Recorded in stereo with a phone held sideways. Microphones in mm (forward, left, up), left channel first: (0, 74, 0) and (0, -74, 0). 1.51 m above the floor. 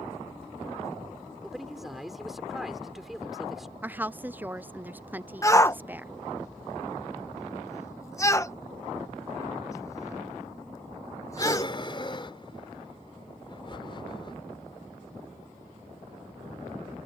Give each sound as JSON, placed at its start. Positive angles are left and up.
{"t": 1.4, "sound": "a man speaking", "side_deg": 0}
{"t": 3.8, "sound": "a woman speaking", "side_deg": -15}
{"t": 5.4, "sound": "a shout", "side_deg": 20}
{"t": 11.4, "sound": "breathing", "side_deg": 35}